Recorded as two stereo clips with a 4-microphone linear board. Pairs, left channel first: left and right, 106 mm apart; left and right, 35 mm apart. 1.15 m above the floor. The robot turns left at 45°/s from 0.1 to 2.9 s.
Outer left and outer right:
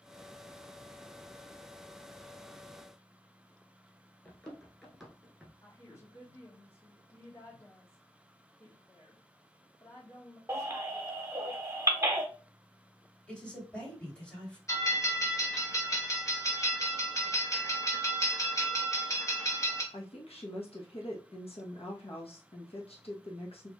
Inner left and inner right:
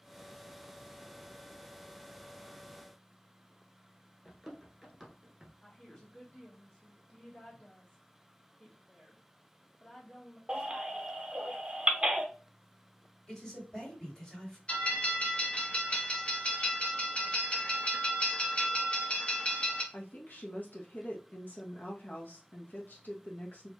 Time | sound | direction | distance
4.2 | running footsteps | 10° left (ahead or behind) | 1.4 m
5.6 | a woman speaking | 35° left (ahead or behind) | 1.6 m
10.5 | a baby crying | 25° right (ahead or behind) | 0.9 m
13.3 | a man speaking | 15° left (ahead or behind) | 2.5 m
14.7 | a bell | 30° left (ahead or behind) | 1.0 m
19.9 | a woman speaking | 70° left (ahead or behind) | 0.8 m